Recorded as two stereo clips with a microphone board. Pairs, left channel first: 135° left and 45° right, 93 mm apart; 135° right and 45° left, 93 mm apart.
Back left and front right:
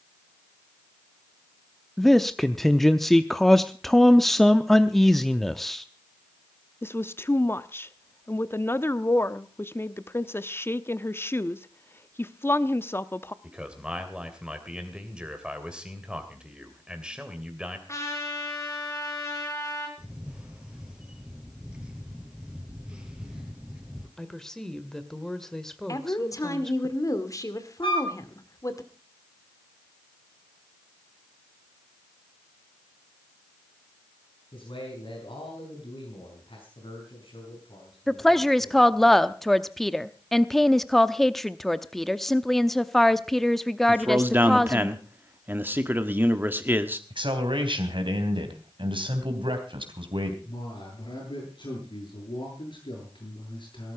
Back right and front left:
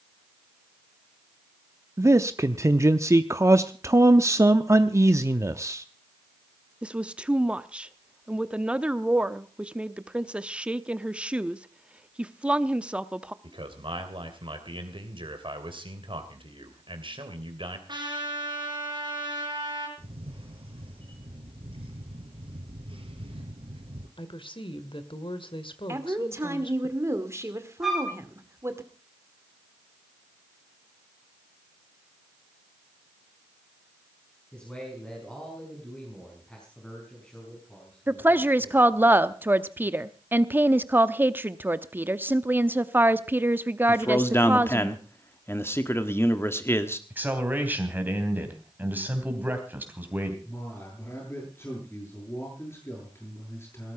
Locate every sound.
2.0 s a man speaking: 50° left, 0.6 m
6.8 s a woman speaking: 110° left, 0.7 m
13.4 s a man speaking: 35° left, 3 m
17.9 s a trumpet: 80° left, 5 m
20.0 s a camera shutter: 35° left, 3.5 m
24.2 s a woman speaking: 140° right, 1.8 m
25.9 s a woman speaking: 95° left, 2 m
27.8 s a flute: 130° left, 5 m
34.5 s a man speaking: 145° left, 6 m
38.1 s a woman speaking: 55° left, 0.7 m
43.9 s a man speaking: 95° right, 1.5 m
47.1 s a man speaking: 25° right, 3 m
50.5 s a man speaking: 160° left, 9 m